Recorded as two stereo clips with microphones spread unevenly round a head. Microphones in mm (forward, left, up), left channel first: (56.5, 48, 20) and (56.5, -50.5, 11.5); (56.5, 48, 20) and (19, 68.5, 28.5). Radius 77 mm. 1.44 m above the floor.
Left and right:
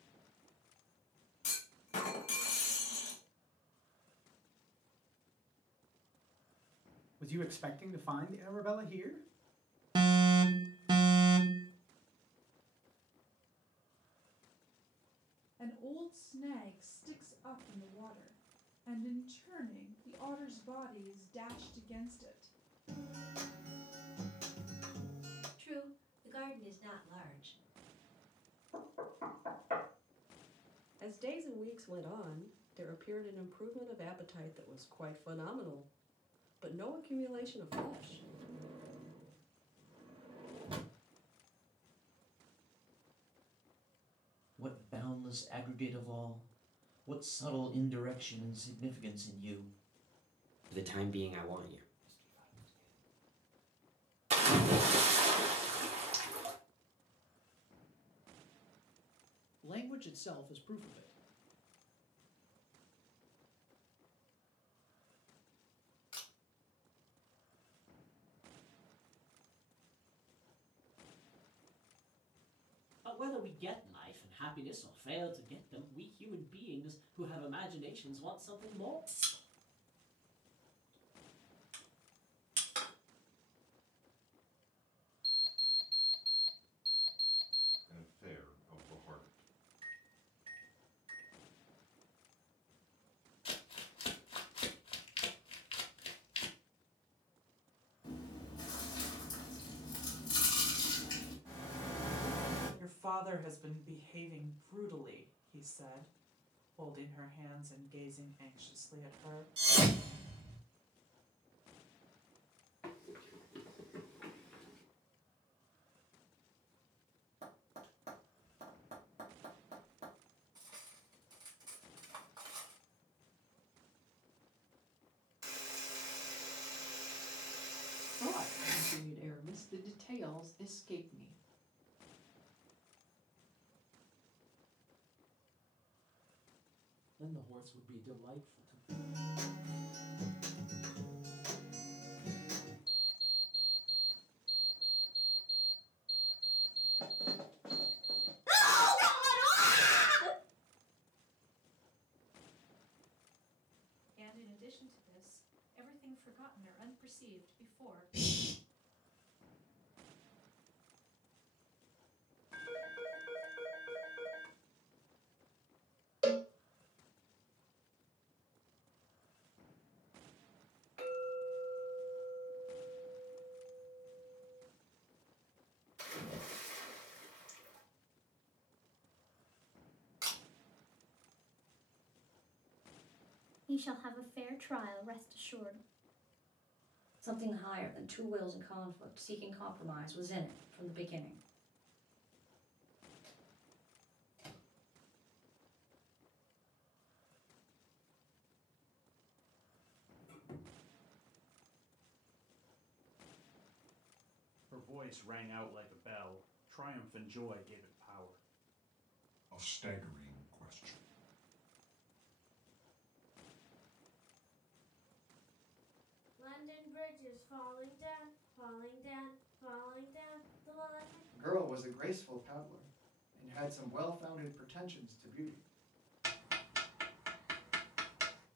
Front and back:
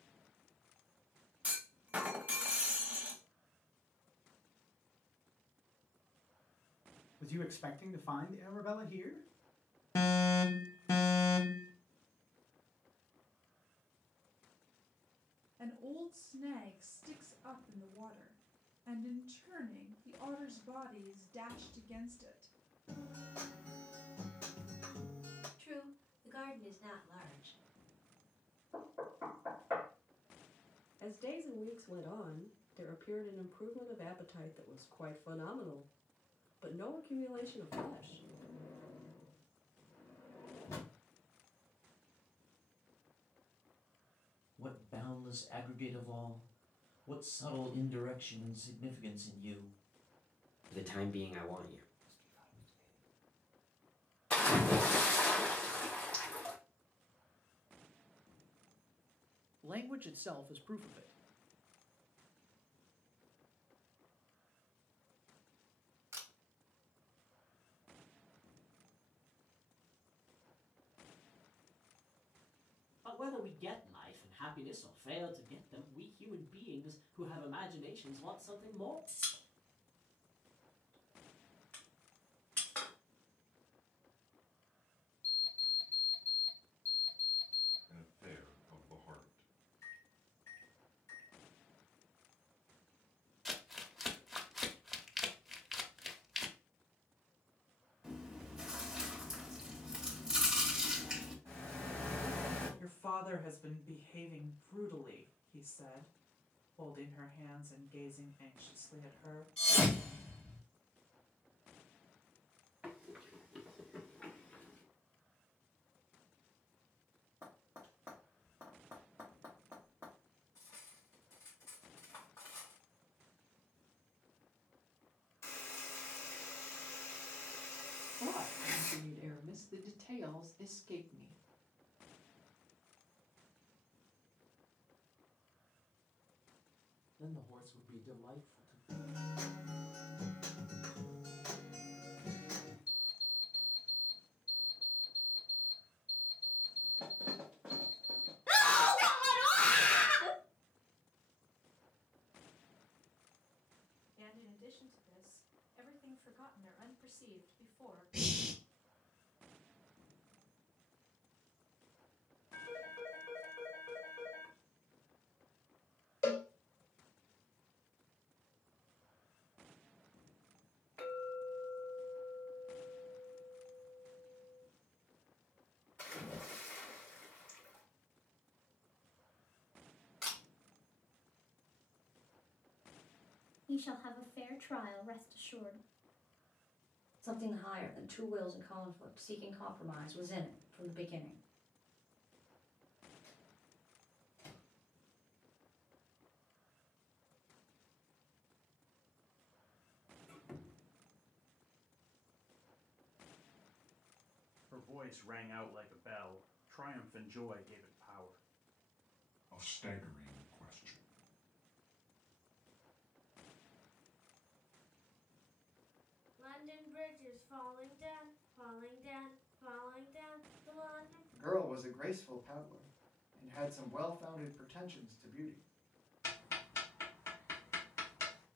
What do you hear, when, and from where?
1.4 s a clunk: 95° left, 1.0 m
7.2 s a man speaking: 20° right, 1.2 m
9.9 s an alarm: 45° right, 0.6 m
15.6 s a woman speaking: 160° left, 0.6 m
21.5 s a cupboard door: 45° right, 1.5 m
22.9 s a guitar: 105° right, 1.1 m
25.6 s a woman speaking: 110° right, 2.5 m
28.7 s knocking: 135° right, 1.7 m
31.0 s a woman speaking: 30° right, 1.3 m
37.7 s a sliding door: 55° right, 0.8 m
44.6 s a man speaking: 10° right, 1.1 m
50.7 s a man speaking: 90° right, 0.8 m
52.0 s whispering: 140° right, 0.7 m
54.3 s a splash: 100° right, 0.9 m
59.6 s a man speaking: 100° left, 0.6 m
66.1 s a camera shutter: 150° left, 0.7 m
73.0 s a man speaking: 105° right, 2.5 m
79.1 s a pop: 115° right, 1.1 m
85.2 s an alarm clock: 5° left, 0.6 m
87.9 s a man speaking: 175° right, 1.5 m
89.8 s a microwave: 60° right, 0.8 m
93.5 s crumpling: 60° left, 0.9 m
98.0 s chewing: 95° left, 1.1 m
101.5 s a rattle: 155° right, 2 m
102.8 s a woman speaking: 35° right, 1.3 m
109.6 s a thud: 110° right, 1.0 m
112.8 s running footsteps: 160° left, 1.7 m; by 114.8 s 10° left, 1.7 m
117.4 s tapping: 140° right, 1.0 m
120.5 s cutlery clinking: 50° right, 1.2 m
125.4 s a buzzer: 35° right, 1.5 m
128.2 s a woman speaking: straight behind, 0.9 m
137.2 s a woman speaking: 75° right, 0.9 m
138.9 s a guitar: 115° right, 1.4 m
142.9 s an alarm clock: straight behind, 0.9 m
148.5 s a scream: 25° left, 0.8 m
154.2 s a woman speaking: 90° right, 2 m
158.1 s breathing: 80° left, 1.0 m
162.5 s a phone ringing: 25° right, 1.3 m
166.2 s a cowbell: 45° right, 1.9 m
171.0 s a clink: 105° right, 2.5 m
176.0 s a splash: 105° right, 2 m
180.2 s a camera shutter: 135° right, 0.9 m
183.7 s a woman speaking: 20° right, 1.3 m
187.2 s a woman speaking: 85° right, 1.7 m
193.2 s a microwave: 20° right, 1.3 m
200.2 s a squeak: 65° left, 0.8 m
204.7 s a man speaking: 150° right, 0.6 m
209.5 s a man speaking: 90° right, 1.7 m
216.4 s singing: 130° left, 1.5 m
221.3 s a man speaking: 105° right, 2 m
226.2 s ticking: 25° right, 1.2 m